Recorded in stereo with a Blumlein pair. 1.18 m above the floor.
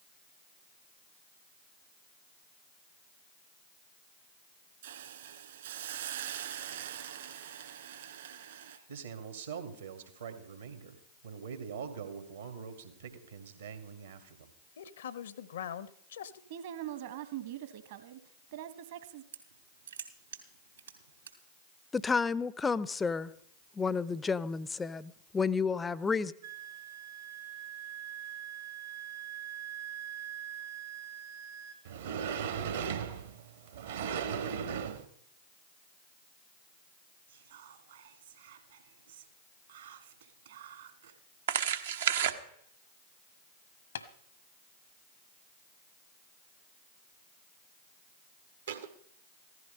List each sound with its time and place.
4.8 s a hiss: 60° right, 2.5 m
8.9 s a man speaking: 70° right, 2.5 m
14.8 s a man speaking: 60° left, 1.0 m
16.5 s a woman speaking: 55° right, 1.7 m
19.3 s crushing: 70° right, 3 m
21.9 s a woman speaking: 15° left, 0.7 m
26.4 s a flute: 55° right, 1.7 m
31.9 s a sliding door: 60° right, 1.9 m
37.3 s whispering: 60° right, 2.5 m
41.5 s tearing paper: 60° right, 1.0 m
44.0 s tapping: 70° left, 1.3 m
48.7 s a thud: 70° right, 1.6 m